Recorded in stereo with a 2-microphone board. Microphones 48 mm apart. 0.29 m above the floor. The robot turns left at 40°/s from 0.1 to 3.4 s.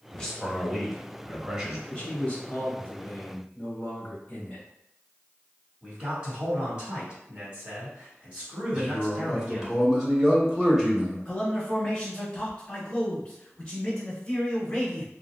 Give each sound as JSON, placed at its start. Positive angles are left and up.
{"t": 0.1, "sound": "a man speaking", "azimuth_deg": 35, "distance_m": 1.0}
{"t": 1.9, "sound": "a man speaking", "azimuth_deg": 120, "distance_m": 1.7}
{"t": 5.8, "sound": "a man speaking", "side_deg": -20, "distance_m": 1.9}
{"t": 8.7, "sound": "a man speaking", "side_deg": -10, "distance_m": 1.0}
{"t": 11.2, "sound": "a man speaking", "side_deg": 15, "distance_m": 1.0}